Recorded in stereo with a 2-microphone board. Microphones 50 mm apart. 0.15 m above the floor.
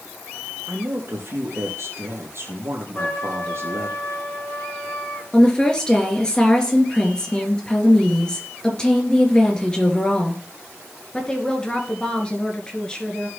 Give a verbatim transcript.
I moved a few eggs threads from one of my father's letters. On the first day, a Saracen prince named Palamedes obtained the advantage over all. But they will drop the bombs in order to assure their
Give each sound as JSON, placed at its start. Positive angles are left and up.
{"t": 0.7, "sound": "a woman speaking", "side_deg": -60, "distance_m": 3.5}
{"t": 3.0, "sound": "a trumpet", "side_deg": 40, "distance_m": 8.5}
{"t": 5.3, "sound": "a woman speaking", "side_deg": 15, "distance_m": 2.5}
{"t": 11.1, "sound": "a woman speaking", "side_deg": 20, "distance_m": 2.0}